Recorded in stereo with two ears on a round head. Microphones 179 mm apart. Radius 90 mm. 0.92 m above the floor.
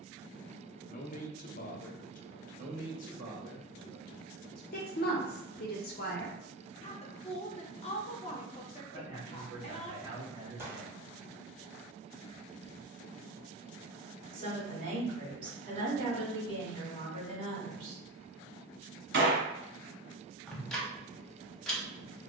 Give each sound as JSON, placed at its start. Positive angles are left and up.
{"t": 0.9, "sound": "a man speaking", "side_deg": 40, "distance_m": 0.5}
{"t": 2.5, "sound": "a man speaking", "side_deg": -40, "distance_m": 0.8}
{"t": 4.7, "sound": "a woman speaking", "side_deg": 50, "distance_m": 0.9}
{"t": 6.8, "sound": "a woman speaking", "side_deg": 30, "distance_m": 0.6}
{"t": 8.9, "sound": "a man speaking", "side_deg": -15, "distance_m": 1.6}
{"t": 10.6, "sound": "a gunshot", "side_deg": -10, "distance_m": 0.6}
{"t": 14.3, "sound": "a woman speaking", "side_deg": -45, "distance_m": 1.9}
{"t": 19.1, "sound": "a gunshot", "side_deg": -60, "distance_m": 1.3}
{"t": 20.5, "sound": "ticking", "side_deg": 5, "distance_m": 0.7}